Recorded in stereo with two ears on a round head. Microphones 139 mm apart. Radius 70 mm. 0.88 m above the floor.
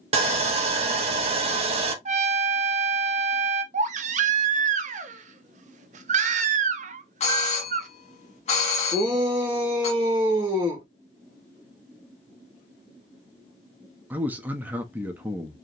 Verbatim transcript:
Ooh. I was unhappy at home.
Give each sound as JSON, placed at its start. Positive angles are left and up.
{"t": 0.1, "sound": "sawing", "side_deg": -40, "distance_m": 0.9}
{"t": 2.0, "sound": "a trumpet", "side_deg": -45, "distance_m": 0.7}
{"t": 3.7, "sound": "a baby crying", "side_deg": -50, "distance_m": 0.6}
{"t": 7.2, "sound": "a doorbell", "side_deg": 45, "distance_m": 1.7}
{"t": 8.9, "sound": "a shout", "side_deg": -15, "distance_m": 1.4}
{"t": 14.1, "sound": "a man speaking", "side_deg": -10, "distance_m": 0.8}